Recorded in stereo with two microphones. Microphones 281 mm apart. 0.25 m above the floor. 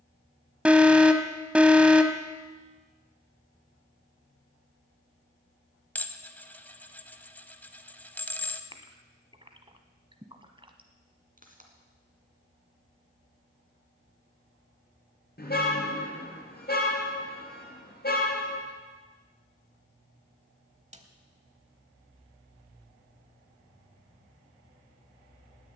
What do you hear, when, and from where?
0.7 s an alarm: 5° right (ahead or behind), 0.8 m
6.0 s dishes clattering: 5° left (ahead or behind), 0.7 m
8.7 s a gasp: 20° right (ahead or behind), 1.2 m
11.4 s a pop: 30° right (ahead or behind), 2.5 m
15.4 s a car horn: 35° left (ahead or behind), 3 m
20.9 s a snare drum: 25° right (ahead or behind), 1.1 m